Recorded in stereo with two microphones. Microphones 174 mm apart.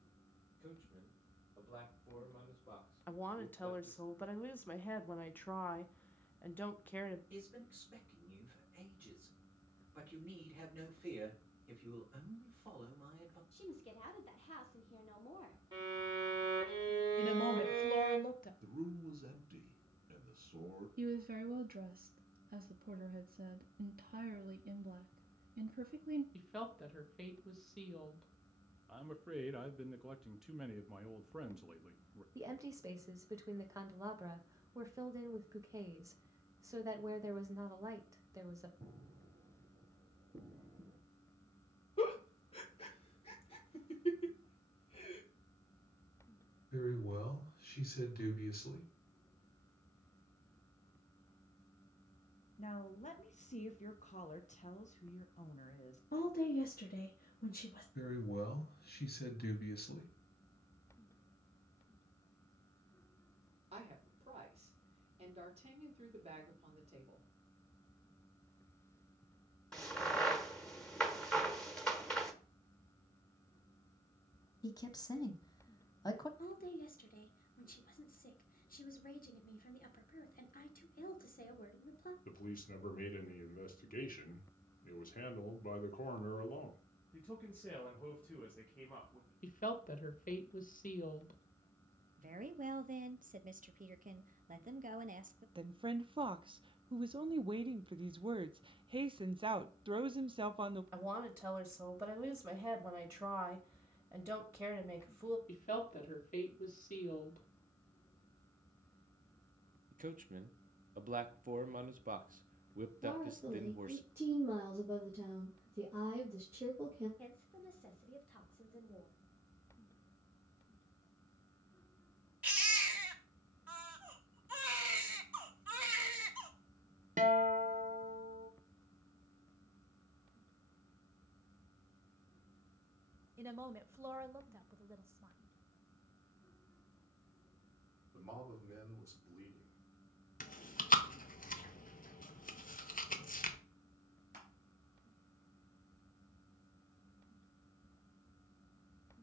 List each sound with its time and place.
0.5 s a man speaking: 10° right (ahead or behind), 3 m; by 4.1 s 30° left (ahead or behind), 2.5 m
3.1 s a woman speaking: 10° left (ahead or behind), 0.7 m
7.3 s a man speaking: 10° right (ahead or behind), 3.5 m
13.5 s a woman speaking: 40° left (ahead or behind), 2 m
15.7 s a violin: 25° right (ahead or behind), 2 m
17.2 s a woman speaking: 65° left (ahead or behind), 0.9 m
18.6 s a man speaking: 60° right (ahead or behind), 1.9 m
21.0 s a woman speaking: 65° right (ahead or behind), 0.6 m
26.3 s a woman speaking: centre (ahead or behind), 1.3 m
28.9 s a man speaking: 5° right (ahead or behind), 0.5 m
32.4 s a woman speaking: 20° right (ahead or behind), 1.1 m
38.8 s footsteps: 35° right (ahead or behind), 3 m; by 41.0 s 10° right (ahead or behind), 1.6 m
42.0 s a giggle: 35° left (ahead or behind), 1.2 m
46.7 s a man speaking: 70° left (ahead or behind), 2.5 m
52.6 s a woman speaking: 45° left (ahead or behind), 0.8 m
56.1 s a woman speaking: 65° left (ahead or behind), 1.3 m
58.0 s a man speaking: 80° left, 1.7 m
63.7 s a woman speaking: 40° right (ahead or behind), 2 m
69.7 s a crack: 5° left (ahead or behind), 1.0 m
74.6 s a woman speaking: 25° left (ahead or behind), 1.1 m
76.4 s a woman speaking: 60° left (ahead or behind), 1.4 m
82.2 s a man speaking: 60° left (ahead or behind), 1.4 m
87.1 s a man speaking: 10° left (ahead or behind), 1.8 m
89.4 s a woman speaking: 55° left (ahead or behind), 1.0 m
92.2 s a woman speaking: 55° right (ahead or behind), 0.7 m
95.5 s a woman speaking: 30° right (ahead or behind), 0.5 m
100.9 s a woman speaking: 15° right (ahead or behind), 1.0 m
105.5 s a woman speaking: 55° left (ahead or behind), 2 m
109.9 s a man speaking: 55° right (ahead or behind), 0.7 m
113.0 s a woman speaking: 15° right (ahead or behind), 1.6 m
117.2 s a woman speaking: 10° left (ahead or behind), 1.8 m
122.4 s a baby crying: 10° right (ahead or behind), 1.0 m
127.2 s a guitar: 50° right (ahead or behind), 0.8 m
133.4 s a woman speaking: 15° right (ahead or behind), 0.6 m
138.1 s a man speaking: 20° right (ahead or behind), 3.5 m
140.4 s chewing: 60° left (ahead or behind), 0.7 m
144.3 s crushing: 55° right (ahead or behind), 3 m